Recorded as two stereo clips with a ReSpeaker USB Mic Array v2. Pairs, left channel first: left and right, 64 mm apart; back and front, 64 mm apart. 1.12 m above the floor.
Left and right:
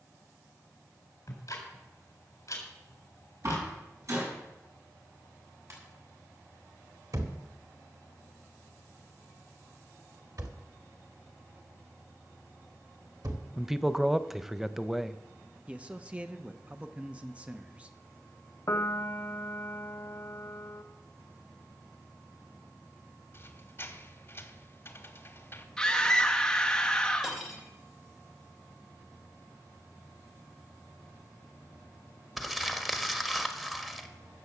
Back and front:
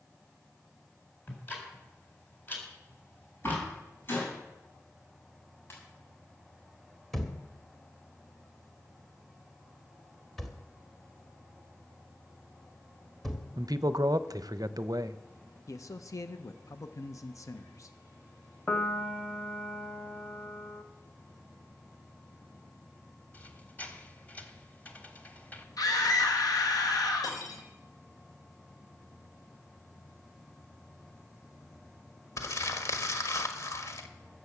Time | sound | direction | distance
1.3 | ticking | 125° left | 4 m
3.4 | a door slam | 125° right | 7.5 m
5.7 | a ringtone | 130° right | 6 m
7.1 | a thud | 95° right | 1.6 m
13.6 | a man speaking | 5° right | 0.5 m
15.7 | a man speaking | 160° right | 0.8 m
18.7 | a piano | 120° left | 0.8 m
23.3 | a squeak | 125° left | 1.4 m
25.8 | a scream | 170° left | 1.1 m
27.2 | cutlery clinking | 175° right | 4 m
32.4 | crumpling | straight behind | 1.3 m